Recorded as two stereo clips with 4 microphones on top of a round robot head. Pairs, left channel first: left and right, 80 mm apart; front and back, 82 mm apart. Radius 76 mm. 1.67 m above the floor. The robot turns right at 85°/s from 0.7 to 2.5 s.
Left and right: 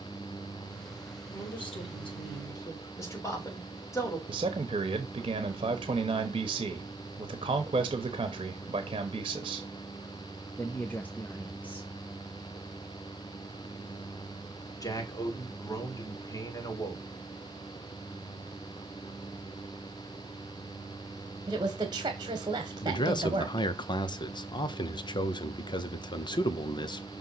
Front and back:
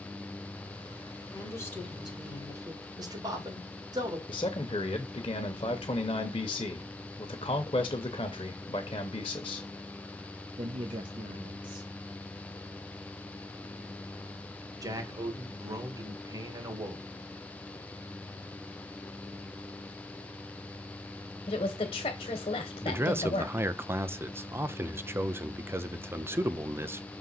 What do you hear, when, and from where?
1.3 s a woman speaking: 35° left, 3 m; by 2.9 s 135° left, 3 m
3.0 s a man speaking: 140° left, 3 m
4.3 s a man speaking: 45° right, 1.0 m
10.6 s a man speaking: 160° left, 0.6 m
14.8 s a man speaking: 135° left, 1.6 m
21.5 s a woman speaking: 35° right, 1.3 m
22.8 s a man speaking: 115° left, 0.7 m